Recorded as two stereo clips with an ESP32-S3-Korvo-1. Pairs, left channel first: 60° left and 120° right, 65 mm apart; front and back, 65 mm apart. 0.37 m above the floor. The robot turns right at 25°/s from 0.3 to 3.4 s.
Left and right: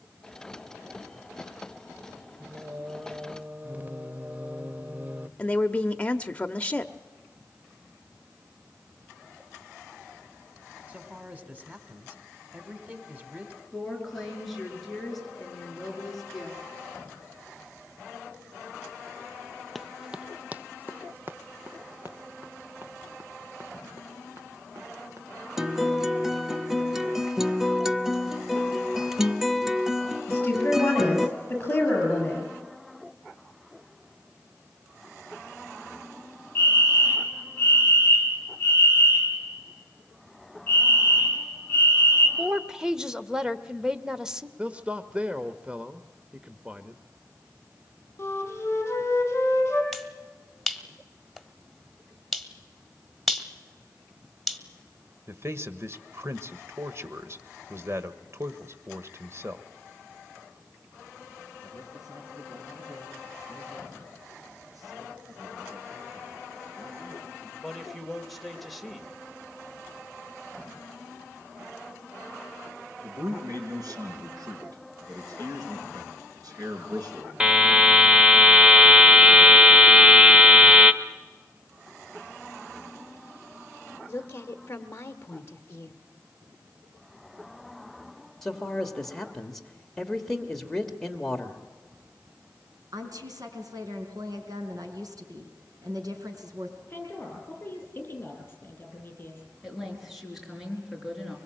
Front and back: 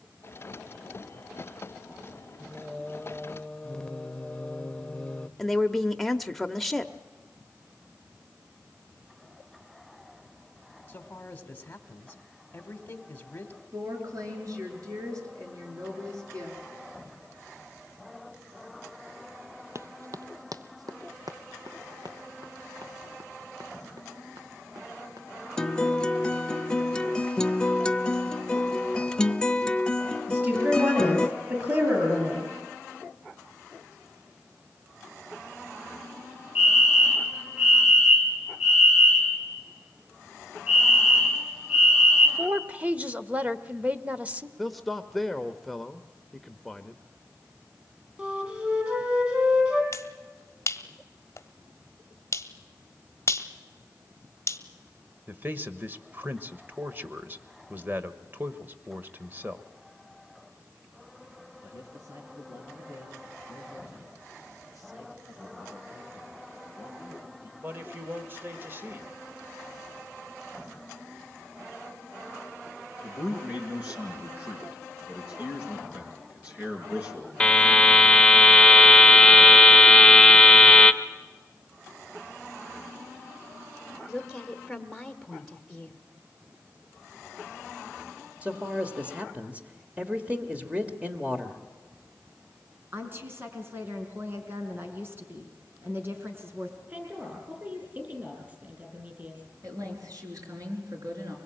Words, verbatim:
And they were being answered from the ship. So far as this happens, everything is written. Thor claims your dearest and your noblest gift. The stupider one is, the clearer one is. Four pages of letter conveyed not a single. They'll stop there, old fellow. He confided. The face of this prince of torturers was that of Teufelsborst himself. But if you won't stay to see. The brute made no sign of retreat, but its ears went back, its hair bristled. Look at it from my point of view. So far as this happens, everything is writ in water. I'm two seconds later in pulling a gun than I used to be, and the difference is worth... Pandora, what are you eating on? At length she was coming for good enough.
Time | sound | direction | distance
2.4 | singing | 95° right | 0.7 m
5.4 | a woman speaking | 80° left | 0.9 m
10.9 | a man speaking | 60° right | 2.0 m
13.7 | a woman speaking | 145° left | 6 m
19.8 | running footsteps | 150° left | 0.6 m
25.6 | a guitar | 50° right | 0.6 m
30.3 | a woman speaking | 125° left | 8.5 m
36.5 | a fire alarm | 125° left | 6 m
42.4 | a woman speaking | straight behind | 0.8 m
44.6 | a man speaking | 85° right | 0.9 m
48.2 | a flute | 110° left | 3 m
49.9 | a finger snap | 35° right | 1.3 m
55.3 | a man speaking | 135° right | 1.1 m
61.6 | a man speaking | 140° right | 7 m
67.6 | a man speaking | 150° left | 1.2 m
73.0 | a man speaking | 120° right | 6 m
77.4 | a buzzer | 65° right | 0.8 m
84.1 | a woman speaking | 90° left | 1.2 m
88.4 | a man speaking | 135° left | 1.5 m
92.9 | a woman speaking | 125° right | 4 m
96.9 | a woman speaking | 120° left | 8 m
99.6 | a woman speaking | 155° left | 5.5 m